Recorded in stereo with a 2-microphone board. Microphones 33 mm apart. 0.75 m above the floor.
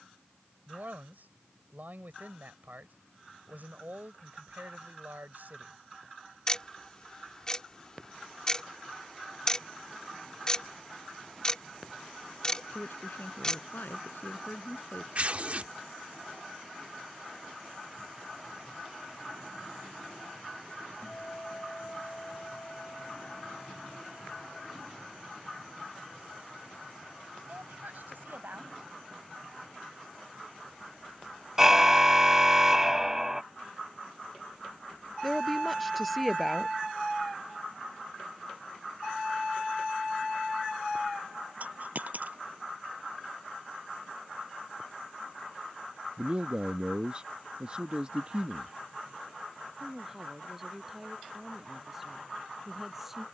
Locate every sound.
0.7 s a man speaking: 65° right (ahead or behind)
6.5 s ticking: 20° left (ahead or behind)
12.7 s a woman speaking: 85° left
15.2 s tearing paper: 40° right (ahead or behind)
21.0 s a guitar: 45° left (ahead or behind)
27.5 s a woman speaking: 85° right
31.6 s a car horn: 15° right (ahead or behind)
35.2 s a woman speaking: centre (ahead or behind)
41.6 s a dropped coin: 55° right (ahead or behind)
46.2 s a man speaking: 30° right (ahead or behind)
49.8 s a woman speaking: 10° right (ahead or behind)